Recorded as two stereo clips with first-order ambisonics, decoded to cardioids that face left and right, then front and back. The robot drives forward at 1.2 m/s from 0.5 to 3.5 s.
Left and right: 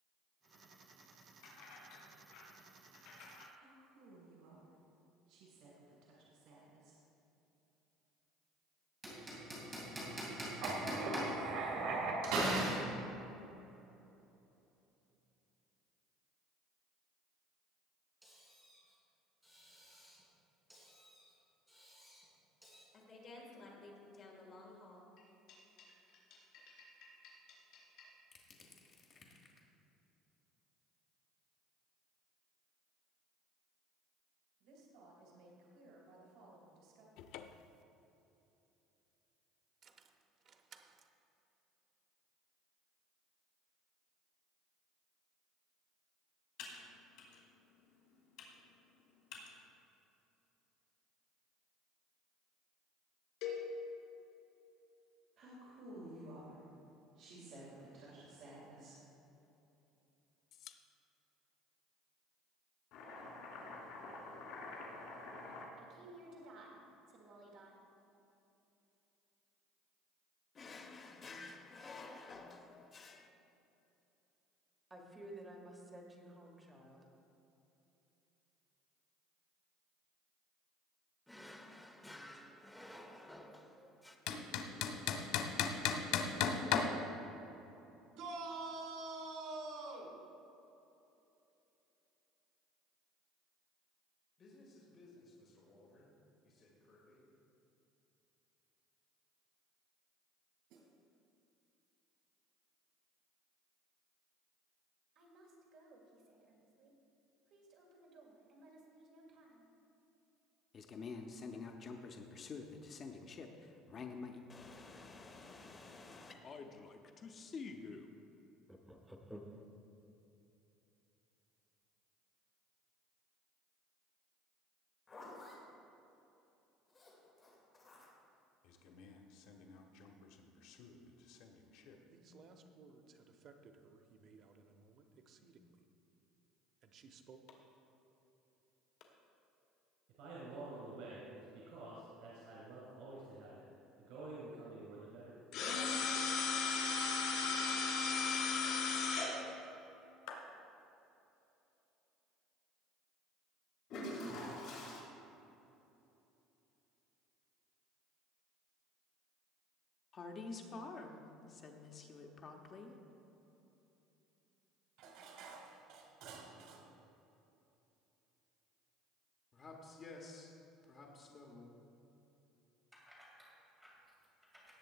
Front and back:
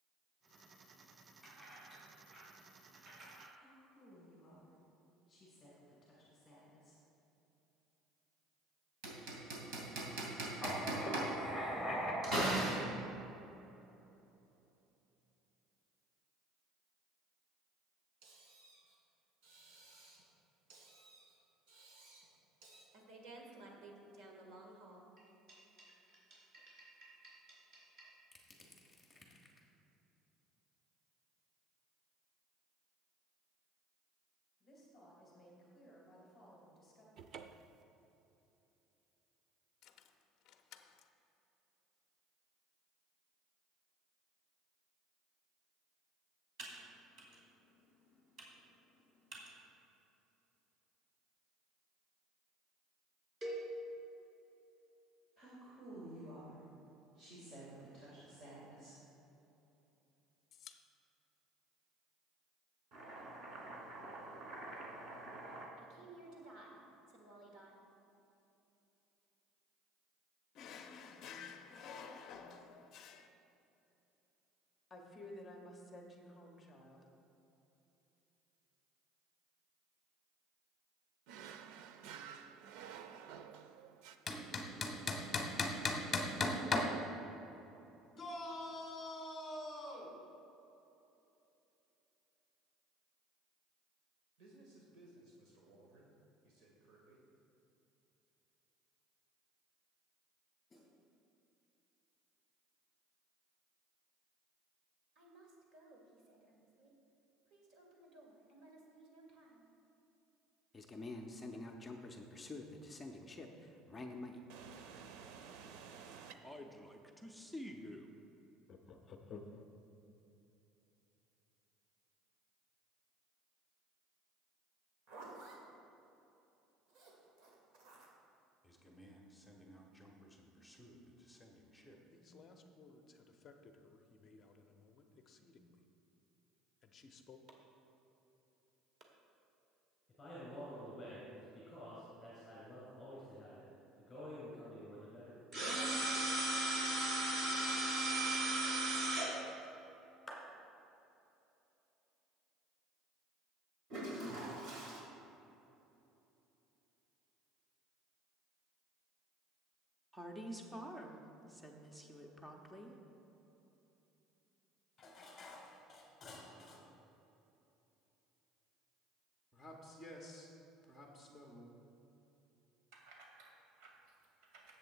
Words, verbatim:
"How cruel you are," she said with a touch of sadness. As they danced lightly down the long hall, this thought is made clearer by the following discovery. "How cruel you are," she said with a touch of sadness. "I came here to die," said Wally Dot. "I fear that I must send you home, child." "Business is business, Mister Waldron," he said curtly. "I must go," he said earnestly. "Please to open the door and let us lose no time." His command sending out jumpers in pursuit of the descending ship rang in my ear. "I'd like to see you." His command sending out jumpers in pursuit of the descending ship. These last words had affected her, he made out in a moment, exceedingly. And she spoke. "If I am long on the way, it's because, as I love always to have it, the going and coming were the better for "Hardy's Farm," said Miss Hewitt promptly. "Perhaps yes, perhaps no."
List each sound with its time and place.
1.4 s keys jangling: 90° left, 3.5 m; by 3.5 s 125° left, 4 m
3.6 s a woman speaking: 70° right, 2.5 m
9.0 s hammering: 165° right, 2.5 m
10.6 s writing: 85° right, 2 m
12.2 s a door slam: 115° right, 4 m
18.2 s a squeak: 175° right, 3 m
22.9 s a woman speaking: 150° left, 2.5 m
25.2 s cutlery clinking: 135° left, 4 m
28.3 s crushing: 75° left, 1.3 m
34.6 s a woman speaking: 80° right, 2.5 m
37.2 s a cupboard door: 120° left, 0.5 m
39.8 s keys jangling: 35° right, 0.6 m
46.6 s typing on a keyboard: 125° left, 2.5 m
53.4 s a cowbell: 115° left, 3 m
55.4 s a woman speaking: 125° right, 3 m
60.5 s a pop: 50° left, 0.5 m
62.9 s chopping: 125° left, 2.5 m
65.8 s a woman speaking: 130° right, 1.6 m
70.5 s a drawer: 30° left, 0.6 m
74.9 s a woman speaking: 30° right, 1.0 m
81.3 s a drawer: 175° left, 0.6 m
84.3 s hammering: 70° left, 1.0 m
88.1 s a shout: 70° right, 2.5 m
94.4 s a man speaking: 155° left, 2 m
100.7 s a snare drum: 75° right, 3.5 m
105.2 s a woman speaking: 130° right, 2.5 m
110.7 s a man speaking: 55° left, 0.6 m
114.5 s a bird: 160° left, 0.7 m
116.4 s a man speaking: 85° left, 0.6 m
118.7 s laughter: 5° right, 0.6 m
125.1 s a zipper: 160° left, 2.5 m
128.6 s a man speaking: 85° left, 1.1 m
132.1 s a man speaking: 50° right, 0.8 m
137.5 s chopping: 120° left, 1.4 m
140.1 s a man speaking: 75° right, 2.5 m
145.5 s a drill: 130° left, 3 m
150.3 s a clap: 85° left, 2.0 m
153.9 s a toilet flushing: 135° left, 4 m
160.1 s a woman speaking: 90° left, 0.9 m
165.0 s dishes clattering: 70° right, 1.4 m
169.5 s a man speaking: 85° left, 1.0 m
172.9 s keys jangling: straight behind, 2 m